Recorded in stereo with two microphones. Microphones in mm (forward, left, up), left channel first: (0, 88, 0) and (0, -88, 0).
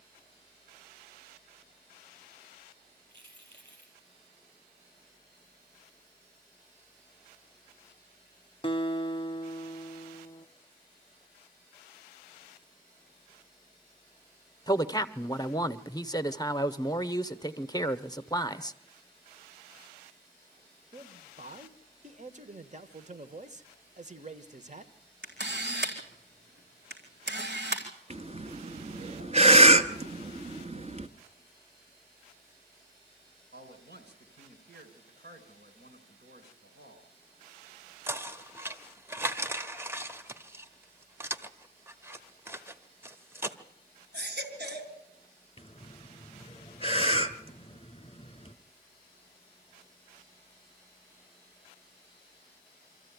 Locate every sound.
3.1 s keys jangling: 5° left (ahead or behind), 8.5 m
8.6 s a guitar: 30° left (ahead or behind), 0.5 m
14.7 s a man speaking: 20° left (ahead or behind), 0.8 m
20.9 s a man speaking: 45° right (ahead or behind), 1.2 m
25.2 s a camera shutter: 80° right, 4 m
28.1 s breathing: 35° right (ahead or behind), 1.0 m
33.5 s a man speaking: 75° right (ahead or behind), 3.5 m
38.1 s knocking: 15° right (ahead or behind), 1.2 m
44.1 s a baby crying: 70° right (ahead or behind), 3.5 m
45.6 s breathing: 30° left (ahead or behind), 1.4 m